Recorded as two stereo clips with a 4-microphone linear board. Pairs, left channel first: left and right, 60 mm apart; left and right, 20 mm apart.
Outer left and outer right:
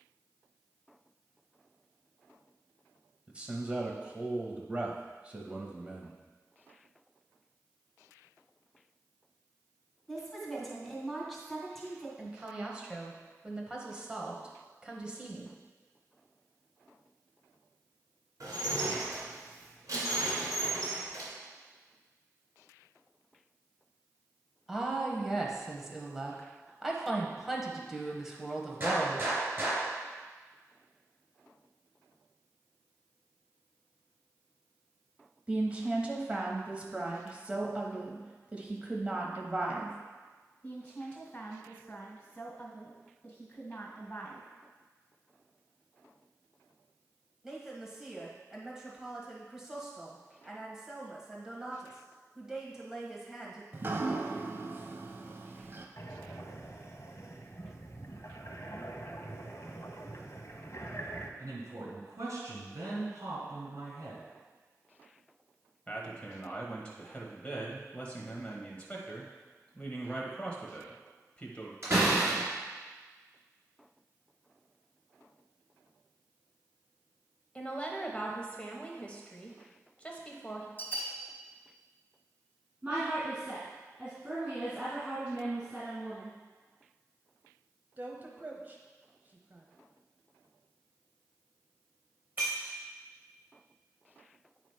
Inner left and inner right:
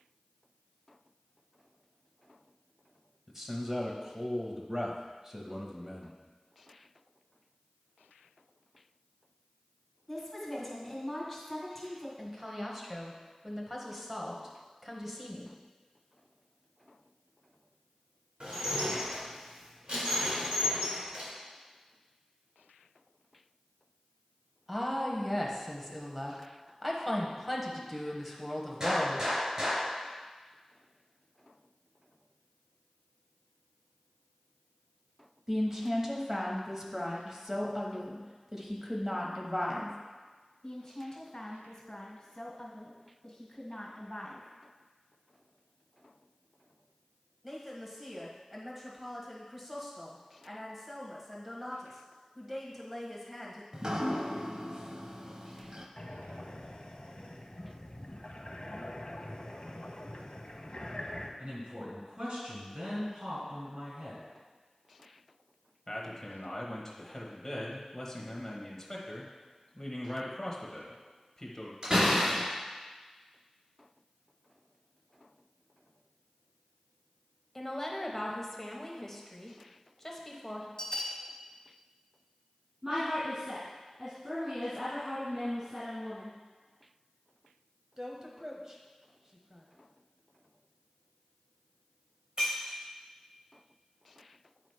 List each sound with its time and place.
3.3 s a man speaking: 20° right (ahead or behind), 1.0 m
10.1 s a woman speaking: centre (ahead or behind), 2 m
12.2 s a woman speaking: 20° right (ahead or behind), 1.2 m
18.4 s dishes clattering: 70° right (ahead or behind), 2 m
24.7 s a woman speaking: 5° right (ahead or behind), 1.1 m
28.8 s a gunshot: 35° right (ahead or behind), 3 m
35.5 s a woman speaking: 20° right (ahead or behind), 1.1 m
40.6 s a woman speaking: 15° left (ahead or behind), 1.9 m
47.4 s a woman speaking: 10° right (ahead or behind), 1.5 m
53.7 s dripping: 40° right (ahead or behind), 0.6 m
56.0 s breathing: 55° left (ahead or behind), 0.8 m
61.4 s a man speaking: 65° right (ahead or behind), 2.5 m
65.9 s a man speaking: 15° left (ahead or behind), 1.0 m
71.8 s a door slam: 45° right (ahead or behind), 2.5 m
77.5 s a woman speaking: 20° left (ahead or behind), 0.9 m
80.8 s a bell: 30° left (ahead or behind), 1.4 m
82.8 s a woman speaking: 20° right (ahead or behind), 2.5 m
88.0 s a woman speaking: 35° right (ahead or behind), 1.0 m
92.4 s breaking glass: 35° right (ahead or behind), 2.5 m